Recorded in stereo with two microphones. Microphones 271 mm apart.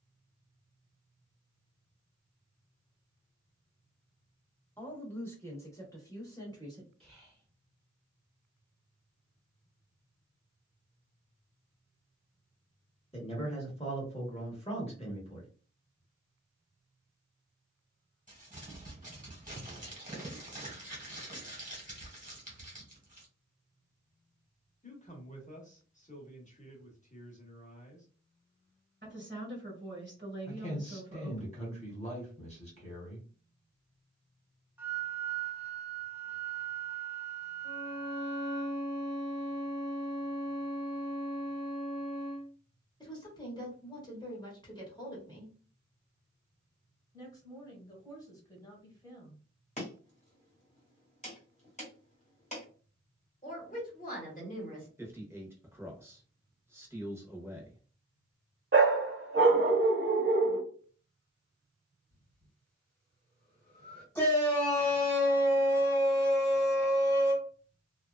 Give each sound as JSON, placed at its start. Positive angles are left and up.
{"t": 4.8, "sound": "a woman speaking", "side_deg": 5, "distance_m": 1.0}
{"t": 7.0, "sound": "whispering", "side_deg": 0, "distance_m": 1.0}
{"t": 13.1, "sound": "a man speaking", "side_deg": 25, "distance_m": 1.0}
{"t": 18.3, "sound": "crumpling", "side_deg": -30, "distance_m": 1.4}
{"t": 24.8, "sound": "a man speaking", "side_deg": 25, "distance_m": 1.0}
{"t": 29.0, "sound": "a woman speaking", "side_deg": -40, "distance_m": 1.8}
{"t": 30.5, "sound": "a man speaking", "side_deg": 25, "distance_m": 1.5}
{"t": 34.8, "sound": "a flute", "side_deg": -10, "distance_m": 0.7}
{"t": 37.6, "sound": "a violin", "side_deg": 30, "distance_m": 1.3}
{"t": 43.0, "sound": "a woman speaking", "side_deg": 15, "distance_m": 1.2}
{"t": 47.1, "sound": "a woman speaking", "side_deg": 15, "distance_m": 1.4}
{"t": 49.8, "sound": "chopping", "side_deg": 25, "distance_m": 1.5}
{"t": 53.4, "sound": "a woman speaking", "side_deg": 30, "distance_m": 1.5}
{"t": 55.0, "sound": "a man speaking", "side_deg": -10, "distance_m": 0.8}
{"t": 58.7, "sound": "a dog barking", "side_deg": -45, "distance_m": 0.7}
{"t": 62.1, "sound": "breathing", "side_deg": -30, "distance_m": 1.8}
{"t": 64.2, "sound": "a shout", "side_deg": 10, "distance_m": 1.2}